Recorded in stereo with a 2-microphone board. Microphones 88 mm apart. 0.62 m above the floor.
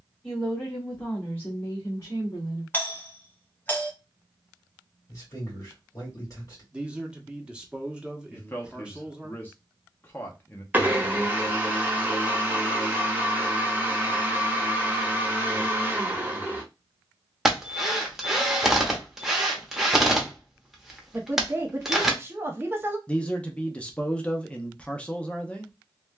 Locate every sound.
0.2 s a woman speaking: centre (ahead or behind), 1.6 m; by 2.6 s 45° left (ahead or behind), 1.2 m
2.7 s a doorbell: 20° left (ahead or behind), 1.1 m
5.1 s a man speaking: 40° left (ahead or behind), 2 m
6.7 s a man speaking: 10° right (ahead or behind), 0.8 m
8.3 s a man speaking: 20° left (ahead or behind), 0.6 m
10.7 s a blender: 15° right (ahead or behind), 0.8 m
17.4 s a drill: 5° right (ahead or behind), 0.8 m
21.1 s a woman speaking: 30° right (ahead or behind), 0.8 m
23.1 s a man speaking: 15° left (ahead or behind), 0.6 m